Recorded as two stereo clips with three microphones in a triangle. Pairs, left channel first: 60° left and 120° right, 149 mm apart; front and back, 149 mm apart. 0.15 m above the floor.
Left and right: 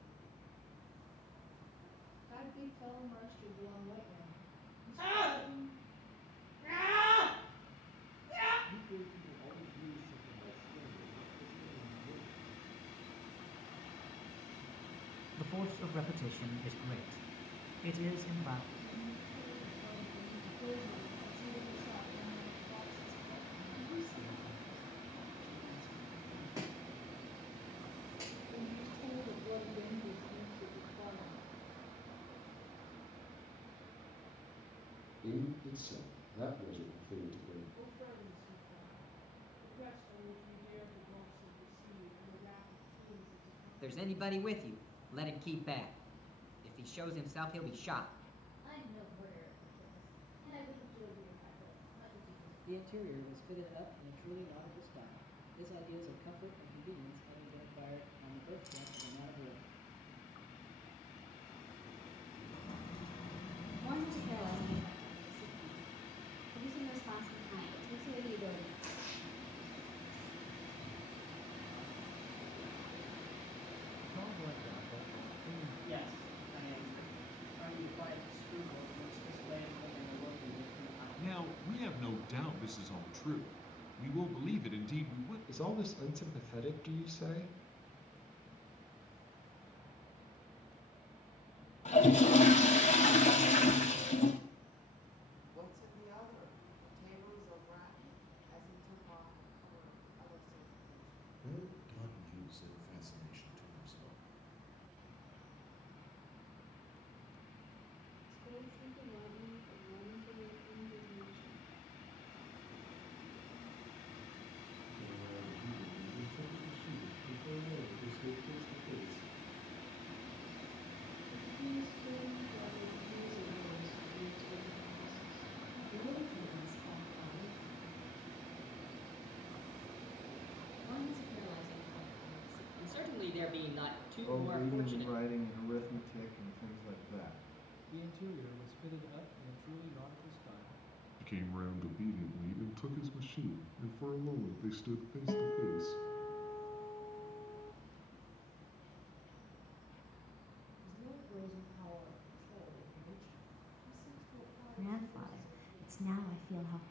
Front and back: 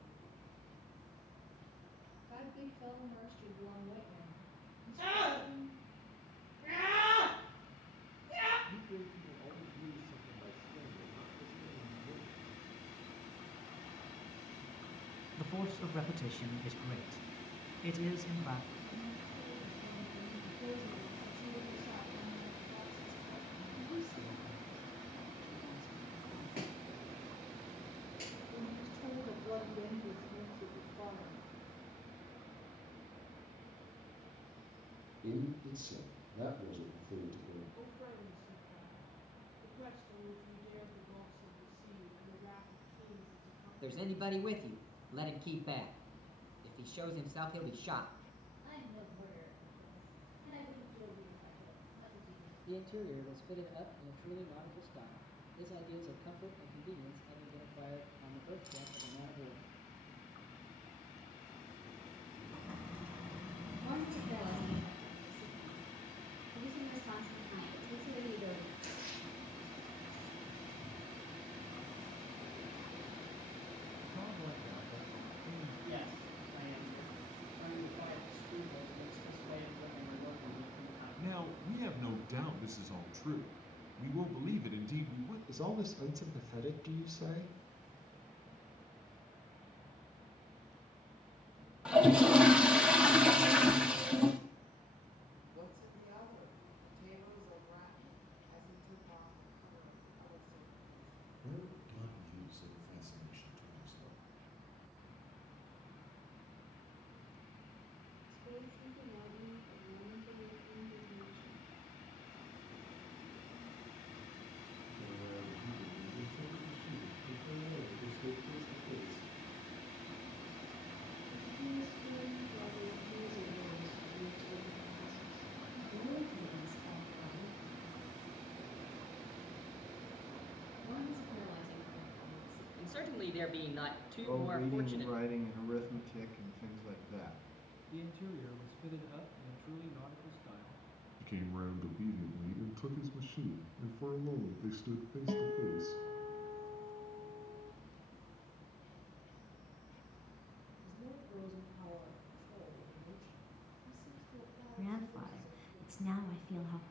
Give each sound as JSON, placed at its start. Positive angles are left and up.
{"t": 2.3, "sound": "a woman speaking", "azimuth_deg": 170, "distance_m": 5.5}
{"t": 5.0, "sound": "a scream", "azimuth_deg": 170, "distance_m": 6.0}
{"t": 8.7, "sound": "a man speaking", "azimuth_deg": -125, "distance_m": 2.5}
{"t": 15.4, "sound": "a man speaking", "azimuth_deg": -80, "distance_m": 1.3}
{"t": 18.8, "sound": "a woman speaking", "azimuth_deg": 160, "distance_m": 7.5}
{"t": 20.6, "sound": "a woman speaking", "azimuth_deg": 170, "distance_m": 3.0}
{"t": 23.6, "sound": "a woman speaking", "azimuth_deg": -125, "distance_m": 3.5}
{"t": 26.6, "sound": "chopping", "azimuth_deg": 170, "distance_m": 6.0}
{"t": 28.5, "sound": "a woman speaking", "azimuth_deg": -135, "distance_m": 5.0}
{"t": 35.2, "sound": "a man speaking", "azimuth_deg": 160, "distance_m": 3.5}
{"t": 37.8, "sound": "a woman speaking", "azimuth_deg": -140, "distance_m": 2.0}
{"t": 43.8, "sound": "a man speaking", "azimuth_deg": 155, "distance_m": 1.2}
{"t": 48.6, "sound": "a woman speaking", "azimuth_deg": -170, "distance_m": 5.0}
{"t": 52.7, "sound": "a man speaking", "azimuth_deg": -125, "distance_m": 2.5}
{"t": 58.6, "sound": "a clink", "azimuth_deg": 125, "distance_m": 2.5}
{"t": 62.4, "sound": "an explosion", "azimuth_deg": 105, "distance_m": 2.0}
{"t": 63.8, "sound": "a woman speaking", "azimuth_deg": 175, "distance_m": 6.5}
{"t": 68.8, "sound": "a splash", "azimuth_deg": 165, "distance_m": 5.0}
{"t": 74.0, "sound": "a man speaking", "azimuth_deg": -170, "distance_m": 1.1}
{"t": 75.8, "sound": "a man speaking", "azimuth_deg": 170, "distance_m": 7.0}
{"t": 81.2, "sound": "a man speaking", "azimuth_deg": 150, "distance_m": 1.0}
{"t": 85.5, "sound": "a man speaking", "azimuth_deg": 140, "distance_m": 1.5}
{"t": 91.8, "sound": "a toilet flushing", "azimuth_deg": 95, "distance_m": 0.9}
{"t": 95.5, "sound": "a woman speaking", "azimuth_deg": 175, "distance_m": 7.0}
{"t": 101.4, "sound": "a man speaking", "azimuth_deg": 150, "distance_m": 3.0}
{"t": 108.3, "sound": "a woman speaking", "azimuth_deg": 155, "distance_m": 3.5}
{"t": 114.9, "sound": "a man speaking", "azimuth_deg": -165, "distance_m": 5.0}
{"t": 121.3, "sound": "a woman speaking", "azimuth_deg": -130, "distance_m": 5.0}
{"t": 125.8, "sound": "a woman speaking", "azimuth_deg": -175, "distance_m": 5.5}
{"t": 130.8, "sound": "a woman speaking", "azimuth_deg": 150, "distance_m": 5.5}
{"t": 132.8, "sound": "a man speaking", "azimuth_deg": -85, "distance_m": 2.0}
{"t": 134.2, "sound": "a man speaking", "azimuth_deg": 95, "distance_m": 1.4}
{"t": 137.9, "sound": "a man speaking", "azimuth_deg": -115, "distance_m": 1.1}
{"t": 141.2, "sound": "a man speaking", "azimuth_deg": 155, "distance_m": 1.2}
{"t": 145.3, "sound": "a guitar", "azimuth_deg": 130, "distance_m": 0.8}
{"t": 150.8, "sound": "a woman speaking", "azimuth_deg": -175, "distance_m": 7.0}
{"t": 154.8, "sound": "a woman speaking", "azimuth_deg": -105, "distance_m": 1.1}